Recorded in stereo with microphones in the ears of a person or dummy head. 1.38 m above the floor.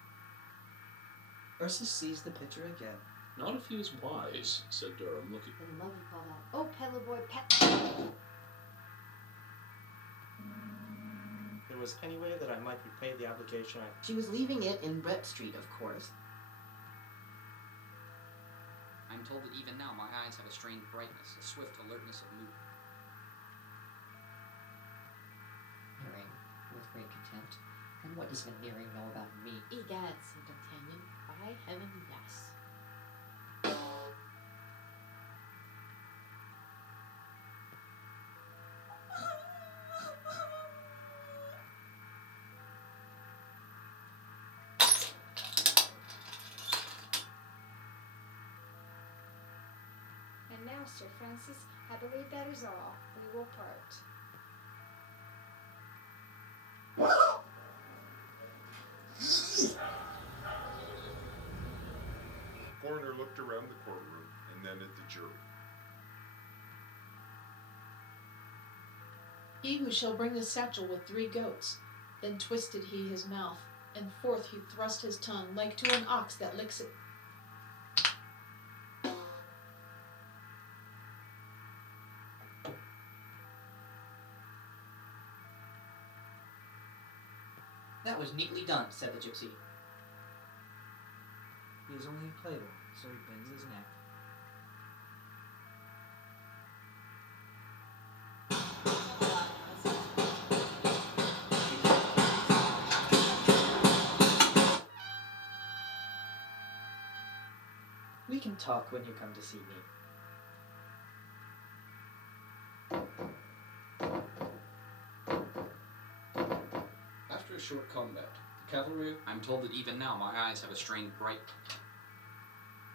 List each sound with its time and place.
1.6 s a man speaking: 40° right (ahead or behind), 1.4 m; by 3.0 s 25° left (ahead or behind), 0.7 m
3.4 s a man speaking: 30° right (ahead or behind), 0.9 m
5.6 s a woman speaking: 30° left (ahead or behind), 0.7 m
7.5 s a door slam: 35° left (ahead or behind), 0.6 m
10.4 s typing on a keyboard: 25° left (ahead or behind), 1.4 m
11.7 s a man speaking: 40° left (ahead or behind), 0.9 m
14.0 s a man speaking: 15° right (ahead or behind), 0.7 m
19.1 s a man speaking: 65° right (ahead or behind), 0.7 m
26.0 s a man speaking: 15° left (ahead or behind), 1.3 m
29.7 s a woman speaking: 45° left (ahead or behind), 0.6 m
33.6 s a snare drum: 40° right (ahead or behind), 1.5 m
38.9 s crying: 50° left (ahead or behind), 0.8 m
44.8 s crushing: 5° right (ahead or behind), 0.5 m
50.5 s a woman speaking: 30° left (ahead or behind), 1.0 m
57.0 s a zipper: 55° right (ahead or behind), 0.9 m
59.7 s a dog barking: 45° right (ahead or behind), 1.0 m
62.8 s a man speaking: 55° right (ahead or behind), 0.5 m
69.6 s a woman speaking: 30° left (ahead or behind), 1.0 m
75.8 s a pop: 15° left (ahead or behind), 0.7 m
79.0 s a snare drum: 25° left (ahead or behind), 1.8 m
82.4 s a cupboard door: 30° right (ahead or behind), 1.6 m
88.0 s a man speaking: 20° right (ahead or behind), 1.5 m
91.9 s a man speaking: 5° right (ahead or behind), 0.5 m
98.5 s hammering: 15° left (ahead or behind), 0.7 m
104.9 s a trumpet: 50° right (ahead or behind), 1.2 m
108.3 s a man speaking: 25° right (ahead or behind), 0.8 m
112.9 s knocking: 10° left (ahead or behind), 0.6 m
117.3 s a man speaking: 45° right (ahead or behind), 1.2 m
119.3 s a man speaking: 60° right (ahead or behind), 0.9 m
121.5 s a microwave: 20° right (ahead or behind), 1.5 m